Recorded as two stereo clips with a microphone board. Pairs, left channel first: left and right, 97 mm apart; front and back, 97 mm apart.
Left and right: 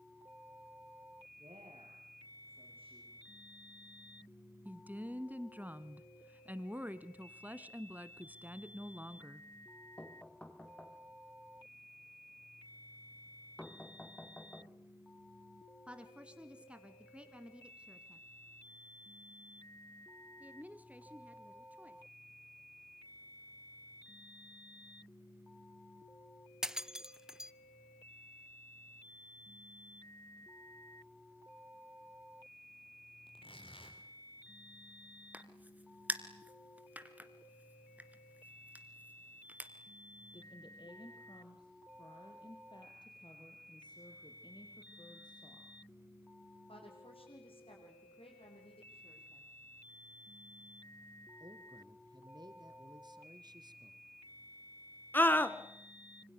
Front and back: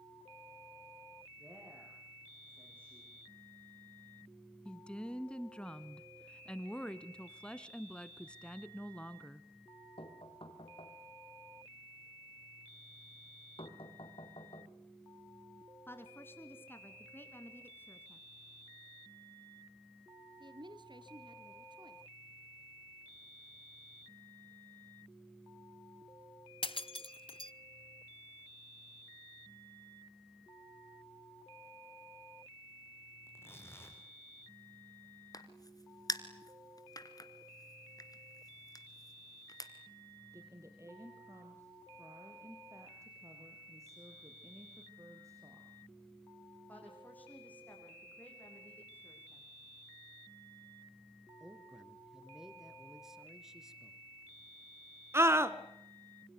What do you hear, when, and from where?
1.4 s a woman speaking: 110° right, 8.5 m
4.7 s a woman speaking: 60° right, 1.2 m
10.0 s knocking: 15° left, 3 m
15.9 s a woman speaking: 30° right, 1.4 m
20.4 s a woman speaking: 160° right, 2 m
26.6 s breaking glass: 5° right, 0.5 m
33.3 s tearing paper: 65° left, 6 m
35.3 s a crack: 25° right, 1.9 m
40.3 s a woman speaking: 125° left, 3.5 m
46.7 s a woman speaking: 75° left, 7.5 m
51.4 s a man speaking: 95° right, 2.5 m
55.1 s a scream: 140° left, 1.3 m